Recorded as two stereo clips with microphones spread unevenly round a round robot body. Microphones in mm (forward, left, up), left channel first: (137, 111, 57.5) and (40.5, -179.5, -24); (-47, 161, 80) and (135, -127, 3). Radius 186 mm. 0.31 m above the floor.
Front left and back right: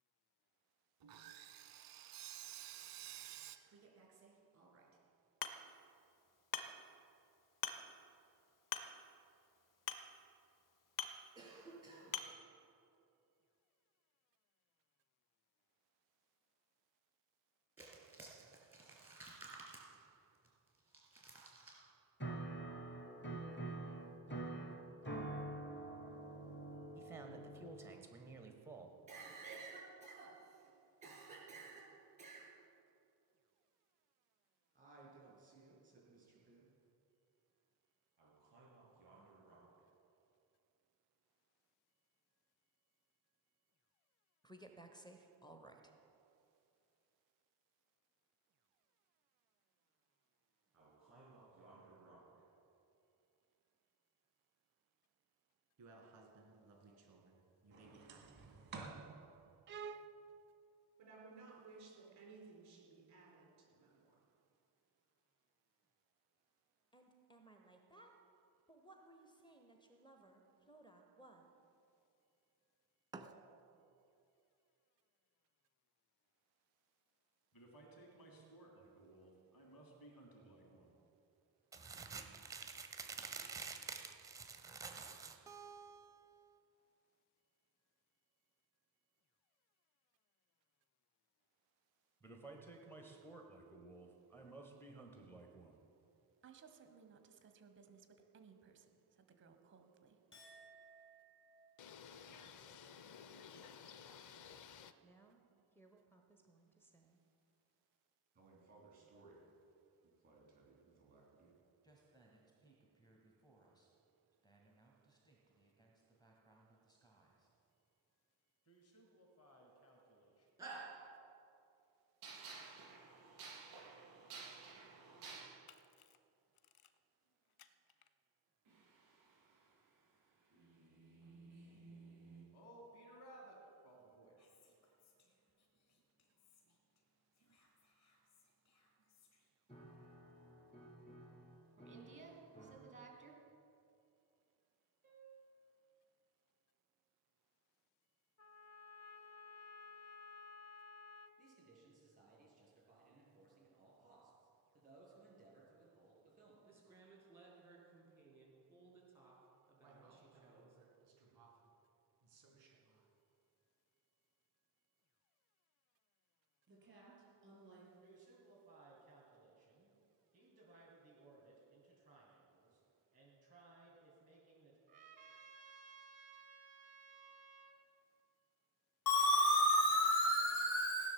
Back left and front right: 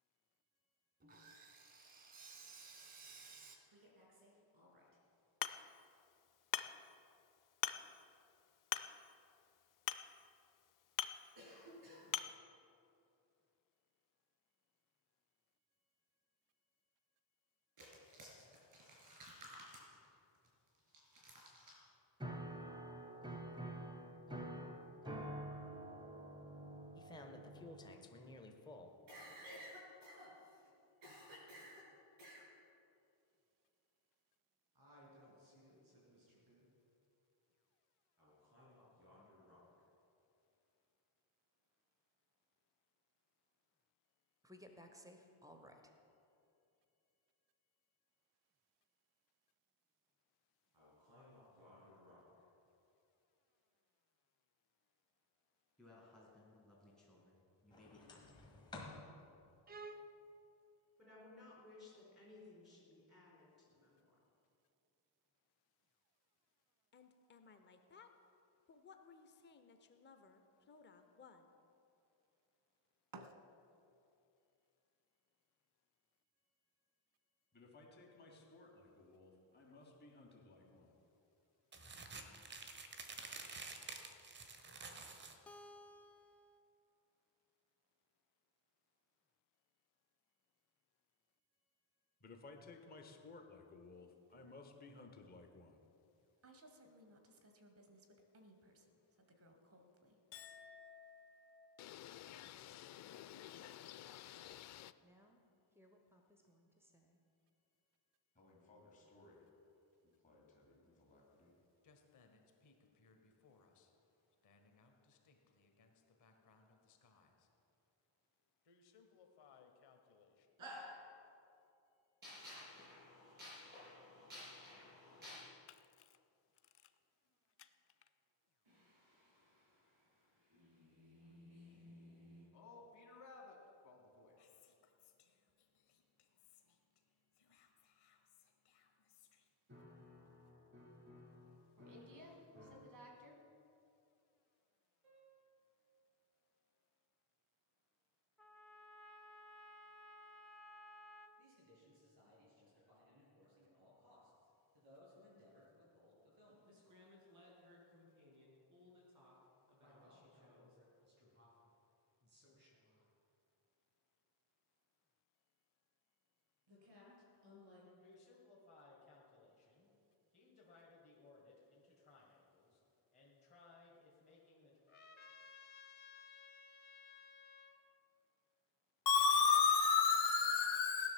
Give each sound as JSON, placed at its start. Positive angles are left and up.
{"t": 1.0, "sound": "sawing", "azimuth_deg": -125, "distance_m": 1.0}
{"t": 3.7, "sound": "a woman speaking", "azimuth_deg": -70, "distance_m": 4.0}
{"t": 5.4, "sound": "hammering", "azimuth_deg": 95, "distance_m": 0.7}
{"t": 11.3, "sound": "a cough", "azimuth_deg": -35, "distance_m": 6.5}
{"t": 17.8, "sound": "tearing paper", "azimuth_deg": -30, "distance_m": 3.5}
{"t": 22.2, "sound": "a piano", "azimuth_deg": 10, "distance_m": 1.1}
{"t": 26.9, "sound": "a man speaking", "azimuth_deg": -150, "distance_m": 1.2}
{"t": 29.1, "sound": "a cough", "azimuth_deg": -45, "distance_m": 6.0}
{"t": 34.8, "sound": "a woman speaking", "azimuth_deg": -50, "distance_m": 5.0}
{"t": 38.2, "sound": "a man speaking", "azimuth_deg": -115, "distance_m": 5.5}
{"t": 44.4, "sound": "a woman speaking", "azimuth_deg": -20, "distance_m": 1.1}
{"t": 50.7, "sound": "a man speaking", "azimuth_deg": -70, "distance_m": 5.0}
{"t": 55.8, "sound": "a man speaking", "azimuth_deg": -145, "distance_m": 3.0}
{"t": 57.7, "sound": "a sliding door", "azimuth_deg": -155, "distance_m": 1.8}
{"t": 59.7, "sound": "a violin", "azimuth_deg": -100, "distance_m": 0.6}
{"t": 61.0, "sound": "a woman speaking", "azimuth_deg": -145, "distance_m": 4.5}
{"t": 66.9, "sound": "a woman speaking", "azimuth_deg": 165, "distance_m": 0.9}
{"t": 73.1, "sound": "a thud", "azimuth_deg": -30, "distance_m": 1.0}
{"t": 77.5, "sound": "a man speaking", "azimuth_deg": 55, "distance_m": 3.0}
{"t": 81.7, "sound": "a crack", "azimuth_deg": -50, "distance_m": 1.2}
{"t": 85.5, "sound": "a guitar", "azimuth_deg": -130, "distance_m": 0.6}
{"t": 92.2, "sound": "a man speaking", "azimuth_deg": 180, "distance_m": 1.3}
{"t": 96.4, "sound": "a woman speaking", "azimuth_deg": -85, "distance_m": 1.6}
{"t": 100.3, "sound": "a clink", "azimuth_deg": 135, "distance_m": 1.5}
{"t": 101.8, "sound": "a bird", "azimuth_deg": 85, "distance_m": 0.5}
{"t": 105.0, "sound": "a woman speaking", "azimuth_deg": -40, "distance_m": 1.0}
{"t": 108.3, "sound": "a man speaking", "azimuth_deg": -165, "distance_m": 3.0}
{"t": 111.8, "sound": "a man speaking", "azimuth_deg": 160, "distance_m": 1.8}
{"t": 118.7, "sound": "a man speaking", "azimuth_deg": 125, "distance_m": 1.7}
{"t": 120.6, "sound": "a shout", "azimuth_deg": -35, "distance_m": 5.0}
{"t": 122.2, "sound": "a gunshot", "azimuth_deg": -120, "distance_m": 7.0}
{"t": 125.7, "sound": "a camera shutter", "azimuth_deg": 70, "distance_m": 0.6}
{"t": 128.7, "sound": "singing", "azimuth_deg": -80, "distance_m": 6.5}
{"t": 132.5, "sound": "a man speaking", "azimuth_deg": 80, "distance_m": 3.0}
{"t": 134.4, "sound": "whispering", "azimuth_deg": 120, "distance_m": 1.7}
{"t": 139.7, "sound": "a piano", "azimuth_deg": 0, "distance_m": 3.5}
{"t": 141.8, "sound": "a woman speaking", "azimuth_deg": -50, "distance_m": 3.0}
{"t": 145.0, "sound": "a piano", "azimuth_deg": -50, "distance_m": 5.5}
{"t": 148.4, "sound": "a trumpet", "azimuth_deg": 25, "distance_m": 0.9}
{"t": 151.4, "sound": "a man speaking", "azimuth_deg": -45, "distance_m": 6.0}
{"t": 156.7, "sound": "a man speaking", "azimuth_deg": -30, "distance_m": 5.0}
{"t": 159.8, "sound": "a man speaking", "azimuth_deg": -110, "distance_m": 4.0}
{"t": 166.7, "sound": "a woman speaking", "azimuth_deg": -60, "distance_m": 6.5}
{"t": 168.0, "sound": "a man speaking", "azimuth_deg": -160, "distance_m": 2.5}
{"t": 174.9, "sound": "a trumpet", "azimuth_deg": -170, "distance_m": 0.9}
{"t": 179.1, "sound": "a siren", "azimuth_deg": 110, "distance_m": 2.5}